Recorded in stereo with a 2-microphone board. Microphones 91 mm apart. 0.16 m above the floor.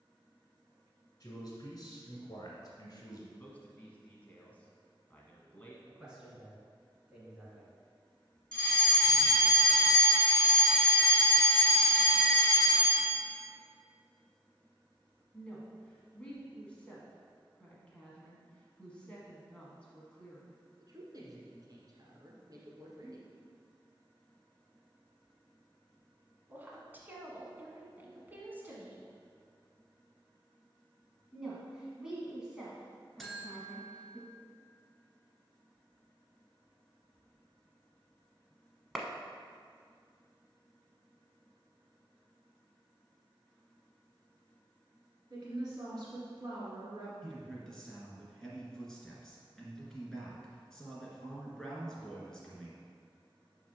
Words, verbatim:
She looks peace and quiet, and she feels. She looks at these details, like a blatant question. Yeah, exactly. No, read it yourself, cried Catherine, whose second thoughts were clearer. The truth is, you can teach her, make it worth reading. Oh, how terrible everything appears to me. No, read it yourself, cried Catherine. Thicken the sauce with flour, rub. Peter heard the sound of heavy footsteps and, looking back, saw that Farmer Brown's boy was coming.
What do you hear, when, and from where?
1.2 s a man speaking: 40° left (ahead or behind), 1.4 m
3.4 s a man speaking: 20° left (ahead or behind), 1.0 m
5.9 s a man speaking: 10° right (ahead or behind), 1.7 m
8.5 s a fire alarm: 15° left (ahead or behind), 2 m
15.3 s a woman speaking: 10° left (ahead or behind), 1.5 m
20.8 s a man speaking: 45° right (ahead or behind), 1.5 m
26.5 s a woman speaking: 20° right (ahead or behind), 1.3 m
31.3 s a woman speaking: 5° right (ahead or behind), 1.6 m
33.2 s a buzzer: 5° left (ahead or behind), 1.2 m
39.0 s a clap: centre (ahead or behind), 0.8 m
45.3 s a woman speaking: 35° right (ahead or behind), 1.6 m
47.2 s a man speaking: 5° left (ahead or behind), 1.8 m